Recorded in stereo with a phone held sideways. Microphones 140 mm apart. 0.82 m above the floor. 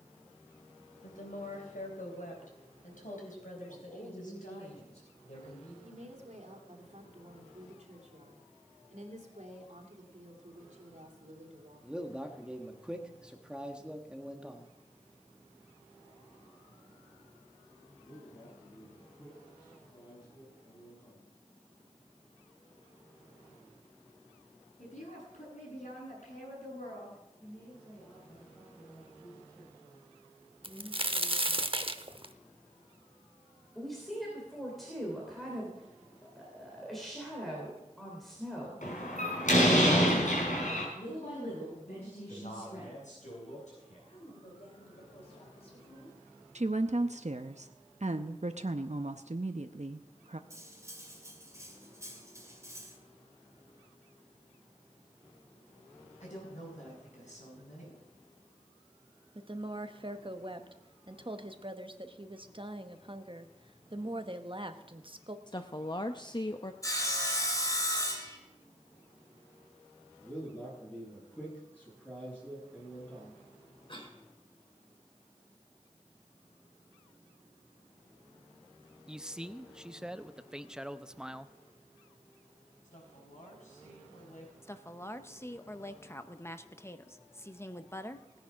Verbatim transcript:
But the more Pharaoh wept and told his brothers that he was dying. He made his way out by the front door and through the churchyard, and in this way onto the field through which he had asked Lily to walk. The little doctor gave him a quick, surprised look and went on. If you have put me beyond the pale of the world, he made his way out by the front door and through the churchyard. We've seen it before too, a kind of uh, a shadow on the snow. Little by little, vegetation spread. Still looked at him. She went downstairs and, returning almost immediately, cried. I don't know that I think I saw the name. But the more Ferko wept and told his brothers that he was dying of hunger, the more they laughed and sculpted off a large sea or. The little doctor gave him a quick, surprised look and went on. You see, she said, with the faint shadow of a smile. Stuff a large sea or lake. Stuff a large sea or lake trout with mashed potatoes, seasoning with butter,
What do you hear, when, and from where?
1.0 s a woman speaking: 75° left (ahead or behind), 3 m; by 4.7 s 85° left, 5 m
3.7 s a man speaking: 50° left (ahead or behind), 3.5 m
5.8 s a woman speaking: 65° right (ahead or behind), 3 m
11.8 s a man speaking: 5° right (ahead or behind), 1.5 m
18.0 s a man speaking: 30° left (ahead or behind), 7 m
24.8 s a woman speaking: 65° left (ahead or behind), 9 m
27.4 s a woman speaking: 15° left (ahead or behind), 7 m
30.6 s a crack: 45° right (ahead or behind), 0.6 m
33.8 s a woman speaking: centre (ahead or behind), 3 m
38.8 s a door slam: 75° left (ahead or behind), 5 m
41.0 s a woman speaking: 50° left (ahead or behind), 8 m
42.3 s a man speaking: 65° left (ahead or behind), 6.5 m
44.1 s a woman speaking: 50° left (ahead or behind), 3.5 m
46.5 s a woman speaking: 60° right (ahead or behind), 0.6 m
50.5 s cutlery clinking: 25° right (ahead or behind), 2 m
56.2 s a man speaking: 60° left (ahead or behind), 9 m
59.4 s a woman speaking: 40° right (ahead or behind), 0.9 m
65.5 s a woman speaking: 35° left (ahead or behind), 0.5 m
66.8 s sawing: 25° left (ahead or behind), 2.5 m
70.2 s a man speaking: 15° left (ahead or behind), 9.5 m
73.9 s a cough: 40° left (ahead or behind), 3 m
79.1 s a man speaking: 5° right (ahead or behind), 0.5 m
82.8 s a woman speaking: 75° left (ahead or behind), 5 m
84.6 s a woman speaking: 20° left (ahead or behind), 0.6 m